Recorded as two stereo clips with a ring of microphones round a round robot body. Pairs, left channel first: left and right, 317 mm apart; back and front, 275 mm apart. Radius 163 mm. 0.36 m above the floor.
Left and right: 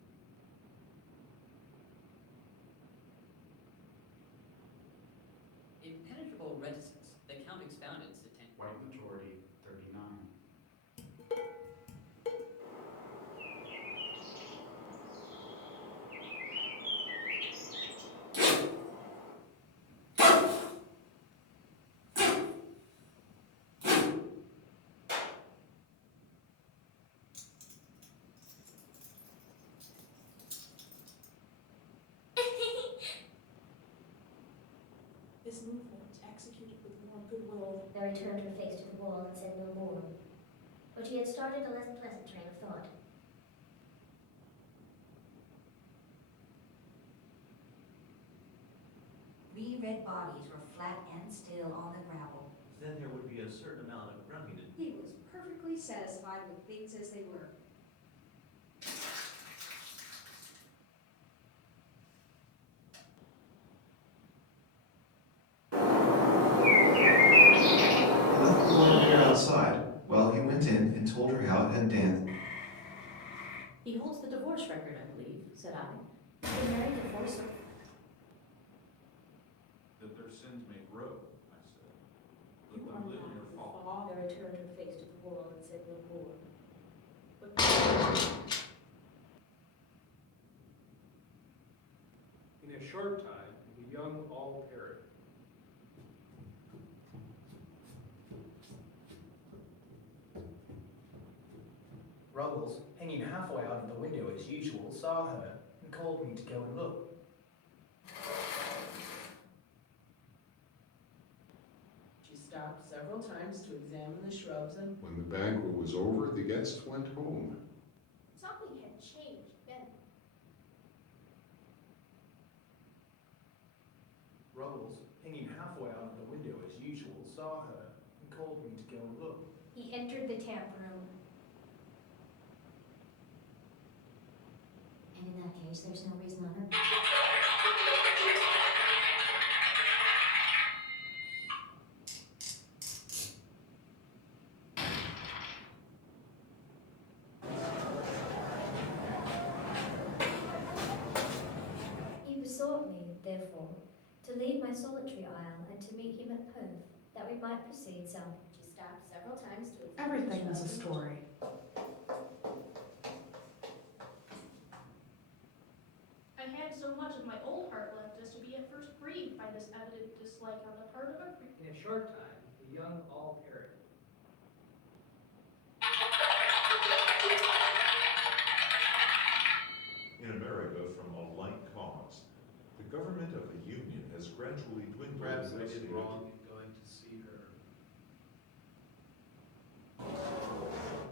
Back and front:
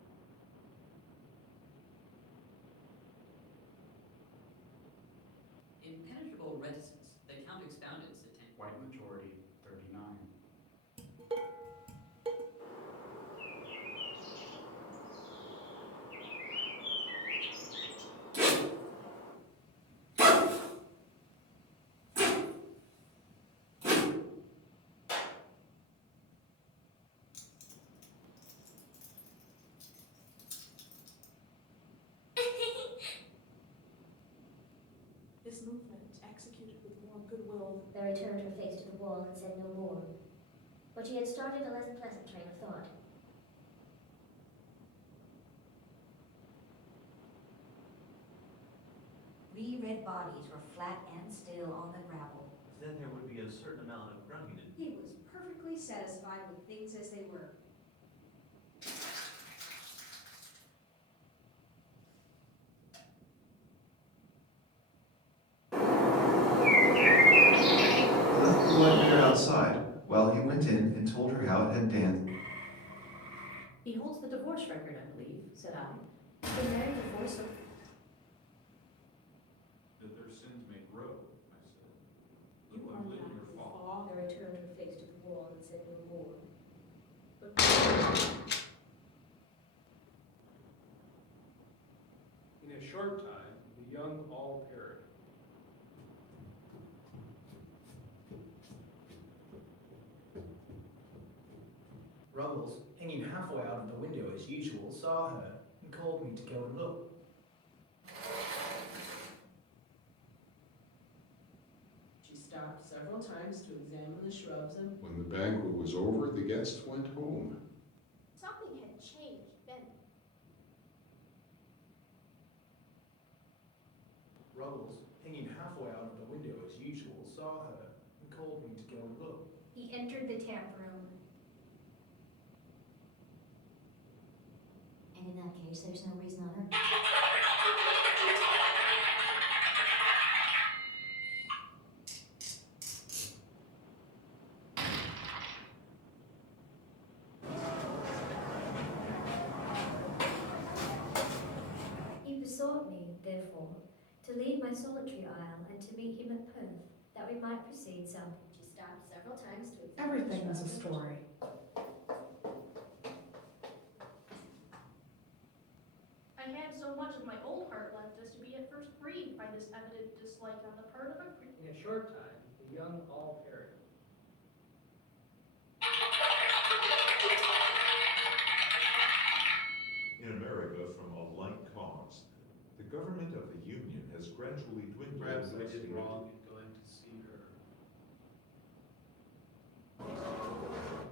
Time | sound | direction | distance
5.8 | a man speaking | 170° left | 1.8 m
8.6 | a man speaking | 105° right | 1.6 m
11.0 | dishes clattering | 50° left | 0.5 m
12.6 | a bird | 145° right | 1.3 m
18.3 | a zipper | 65° right | 1.5 m
25.1 | a clap | 145° right | 1.8 m
27.3 | keys jangling | 160° right | 1.0 m
32.4 | a giggle | 160° left | 0.8 m
35.4 | a woman speaking | 105° left | 0.8 m
37.9 | a woman speaking | 80° right | 1.6 m
49.5 | a woman speaking | 80° right | 1.8 m
52.7 | a man speaking | 105° right | 1.1 m
54.8 | a woman speaking | 170° right | 0.9 m
58.8 | crumpling | 130° right | 1.8 m
65.7 | a bird | 90° right | 1.0 m
68.3 | a man speaking | 125° right | 2.0 m
72.3 | a bird | 5° right | 1.5 m
73.8 | a woman speaking | 150° right | 0.9 m
76.4 | an explosion | 150° right | 1.6 m
80.0 | a man speaking | 165° left | 2.0 m
82.7 | a woman speaking | 145° left | 0.9 m
84.1 | a woman speaking | straight behind | 1.2 m
87.6 | a gunshot | 160° left | 0.5 m
92.6 | a man speaking | 160° right | 0.8 m
96.0 | running footsteps | 175° right | 1.6 m
102.3 | a man speaking | 5° left | 1.6 m
108.0 | a sliding door | 45° left | 0.7 m
112.2 | a woman speaking | 175° right | 1.9 m
115.0 | a man speaking | 155° left | 0.8 m
118.4 | a woman speaking | 135° left | 1.1 m
124.5 | a man speaking | 170° left | 1.2 m
129.8 | a woman speaking | 30° right | 1.3 m
135.1 | a woman speaking | 65° right | 1.6 m
136.7 | typing on a keyboard | 50° right | 1.4 m
142.1 | cutlery clinking | 45° right | 1.0 m
144.8 | an explosion | 20° left | 0.6 m
147.4 | footsteps | 70° right | 1.7 m
152.2 | a woman speaking | 165° left | 1.4 m
158.5 | a woman speaking | 145° left | 1.4 m
160.0 | a woman speaking | 10° left | 1.2 m
161.4 | footsteps | 160° right | 0.9 m
166.4 | a woman speaking | 70° left | 1.4 m
171.6 | a man speaking | 130° right | 1.4 m
175.8 | typing on a keyboard | 110° left | 0.7 m
180.2 | a man speaking | 145° left | 0.9 m
185.2 | a man speaking | 155° right | 1.6 m
190.0 | footsteps | 90° right | 0.7 m